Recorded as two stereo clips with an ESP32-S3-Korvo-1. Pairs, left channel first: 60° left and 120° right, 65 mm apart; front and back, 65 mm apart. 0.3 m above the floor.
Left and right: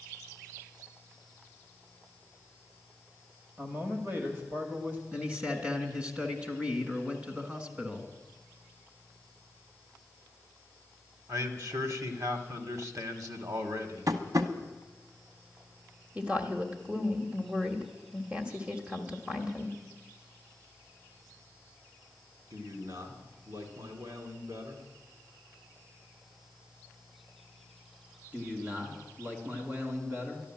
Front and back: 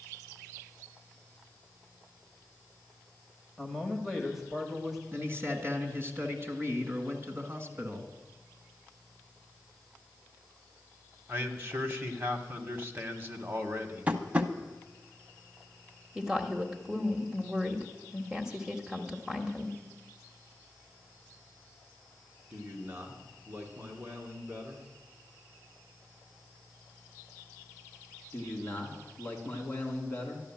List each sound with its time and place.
3.6 s a man speaking: 95° right, 1.4 m
5.1 s a man speaking: 170° right, 1.6 m
11.3 s a man speaking: 125° right, 1.5 m
14.1 s tapping: 115° right, 0.9 m
16.1 s a woman speaking: 120° right, 1.4 m
22.5 s a man speaking: 115° right, 2.5 m
28.3 s a man speaking: 65° right, 3 m